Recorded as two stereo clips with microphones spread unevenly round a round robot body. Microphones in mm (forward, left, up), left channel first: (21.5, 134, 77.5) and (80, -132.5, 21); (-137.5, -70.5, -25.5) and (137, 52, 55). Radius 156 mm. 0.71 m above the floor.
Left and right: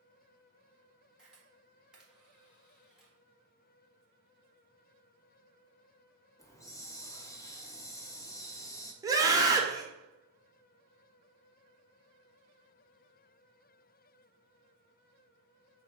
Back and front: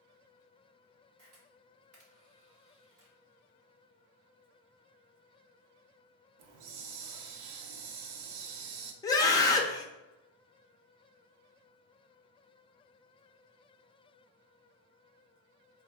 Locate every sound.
1.2 s a camera shutter: 10° right, 1.3 m
6.4 s a hiss: 25° left, 0.5 m
9.0 s a scream: 120° right, 0.7 m